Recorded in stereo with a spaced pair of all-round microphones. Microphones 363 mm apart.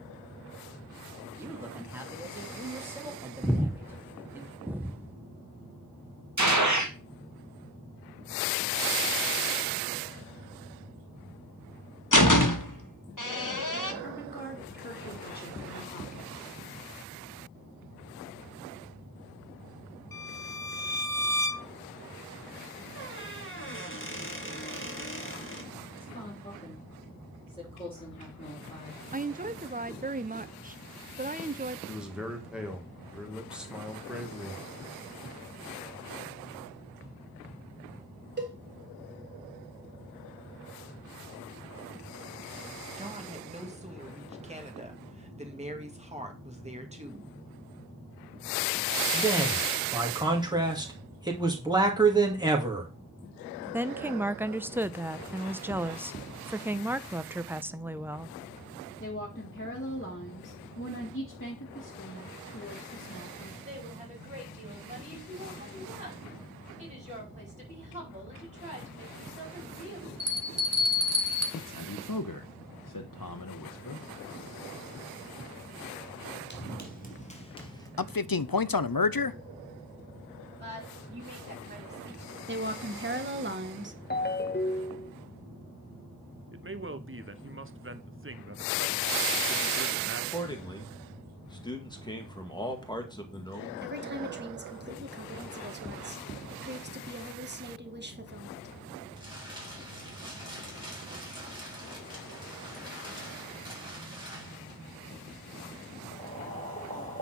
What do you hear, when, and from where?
1.4 s a man speaking: 5° right (ahead or behind), 2 m
3.4 s breathing: 5° right (ahead or behind), 1.1 m
6.4 s a gunshot: 50° right (ahead or behind), 1.8 m
12.1 s a door slam: 60° left (ahead or behind), 1.4 m
14.0 s a woman speaking: 25° left (ahead or behind), 3.5 m
20.1 s a violin: 70° left (ahead or behind), 0.9 m
22.9 s a squeak: 35° left (ahead or behind), 1.8 m
26.0 s a woman speaking: 15° left (ahead or behind), 5.5 m
29.1 s a woman speaking: 25° right (ahead or behind), 0.6 m
31.9 s a man speaking: centre (ahead or behind), 2.5 m
38.4 s a cowbell: 30° right (ahead or behind), 3.5 m
43.0 s a woman speaking: 20° right (ahead or behind), 2.0 m
49.1 s a man speaking: 10° right (ahead or behind), 2.5 m
53.7 s a woman speaking: 5° right (ahead or behind), 0.6 m
59.0 s a woman speaking: 35° left (ahead or behind), 1.8 m
63.6 s a woman speaking: 20° right (ahead or behind), 5 m
70.2 s a bell: 45° right (ahead or behind), 1.7 m
71.5 s a man speaking: 60° left (ahead or behind), 0.9 m
76.5 s running footsteps: 30° left (ahead or behind), 2.5 m; by 77.9 s 10° left (ahead or behind), 2 m
78.0 s a man speaking: 70° left (ahead or behind), 0.6 m
80.6 s a woman speaking: 30° right (ahead or behind), 3 m
82.5 s a woman speaking: 30° right (ahead or behind), 1.2 m
84.1 s a ringtone: 30° left (ahead or behind), 0.7 m
86.5 s a man speaking: 35° right (ahead or behind), 1.0 m
90.3 s a man speaking: 10° left (ahead or behind), 1.8 m
93.8 s a woman speaking: 30° right (ahead or behind), 1.7 m
99.2 s crumpling: 15° right (ahead or behind), 4.5 m
106.1 s boiling: 20° left (ahead or behind), 3.5 m